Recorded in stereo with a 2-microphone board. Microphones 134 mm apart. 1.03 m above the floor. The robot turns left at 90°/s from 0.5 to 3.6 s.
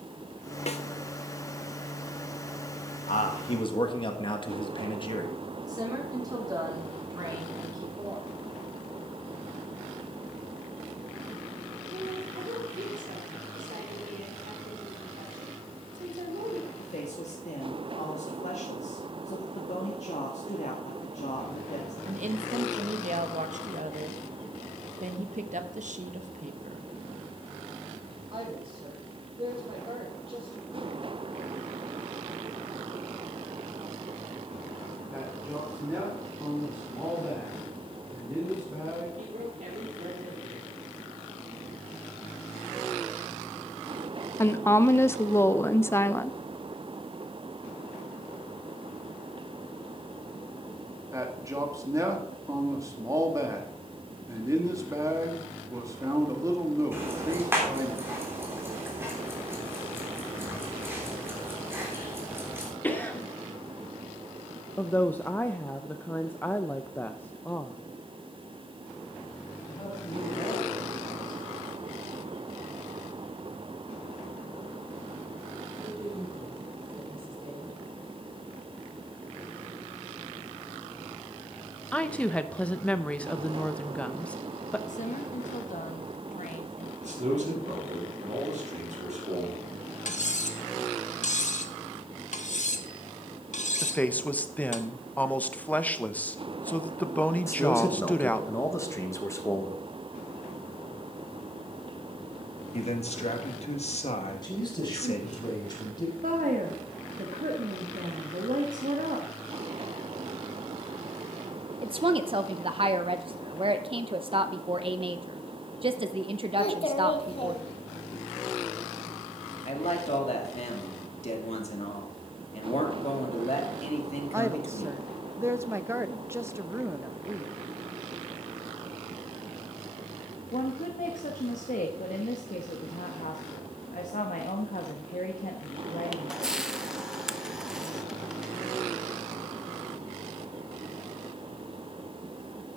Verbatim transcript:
Ah, he was working up now to his panegyric. Simmer until done, drain, and keep warm. The face was thin, almost fleshless, so that the bony jaw stood out like the jaw of a dead. An instant, Jimmy Dale watched the other. Then he picked up the sheet of paper. I will, sir. There's my garden, just That drops out on the small bag. And in this bag, he wrote every letter. An ominous lull and silence. That drops net on the small bag. And in this bag was found a little note traced by it. Of those I have, the kinds I like best are. I too had pleasant memories of the northern gums, but simmer until done, rain. Snows had melted and all the streets were swollen. The face was thin, almost fleshless, so that the bony jaw stood out, and all the streams were swollen. He then strapped it to his side. She used to shake his rage from deep fire. The curtain was down, the lights lit up. It swung itself into the higher register, where it came to a stop before A major, just as the introduction stopped before. I liked all that family, dead ones and all, and weren't going to let anything come between. Sir, there's my garden, just a ruin of weed. One could make such a mistake, but in this case it was not possible. I saw my own cousin, Harry Kenton, writing about it.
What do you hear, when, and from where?
0.7 s a snare drum: 55° left (ahead or behind), 0.8 m; by 0.8 s 45° left (ahead or behind), 0.8 m
3.1 s a man speaking: 90° left, 1.5 m; by 5.3 s 40° left, 1.5 m
5.7 s a woman speaking: 30° right (ahead or behind), 5.5 m
11.9 s a woman speaking: 75° right (ahead or behind), 3 m
16.8 s a man speaking: 60° left (ahead or behind), 1.7 m
22.1 s a woman speaking: 65° right (ahead or behind), 1.2 m
28.3 s a woman speaking: 45° right (ahead or behind), 5 m
35.1 s a man speaking: 15° right (ahead or behind), 3.5 m
39.2 s a man speaking: 70° right (ahead or behind), 2.5 m
44.4 s a woman speaking: 20° left (ahead or behind), 0.6 m
51.1 s a man speaking: 25° right (ahead or behind), 2.0 m
56.9 s ticking: 15° right (ahead or behind), 3.5 m
62.8 s a cough: 15° left (ahead or behind), 2.0 m
64.8 s a woman speaking: 15° left (ahead or behind), 0.5 m
69.7 s a man speaking: 35° left (ahead or behind), 5.5 m
75.7 s a woman speaking: 40° right (ahead or behind), 4 m
81.9 s a woman speaking: 10° left (ahead or behind), 0.8 m
84.9 s a woman speaking: 70° left (ahead or behind), 1.4 m
87.0 s a man speaking: 65° right (ahead or behind), 3 m
90.0 s cutlery clinking: 65° left (ahead or behind), 0.9 m
93.8 s a man speaking: 10° left (ahead or behind), 0.7 m
97.5 s a man speaking: 20° left (ahead or behind), 1.4 m
102.7 s a man speaking: 55° left (ahead or behind), 1.7 m
104.4 s a man speaking: 35° left (ahead or behind), 4.5 m
106.2 s a woman speaking: 80° right, 1.4 m
111.8 s a woman speaking: 45° right (ahead or behind), 0.6 m
116.6 s a child speaking: 45° left (ahead or behind), 1.4 m
119.7 s a man speaking: 55° left (ahead or behind), 2.5 m
124.3 s a woman speaking: 20° right (ahead or behind), 0.7 m
130.5 s a woman speaking: 70° left (ahead or behind), 1.0 m
136.1 s a camera shutter: 5° right (ahead or behind), 0.7 m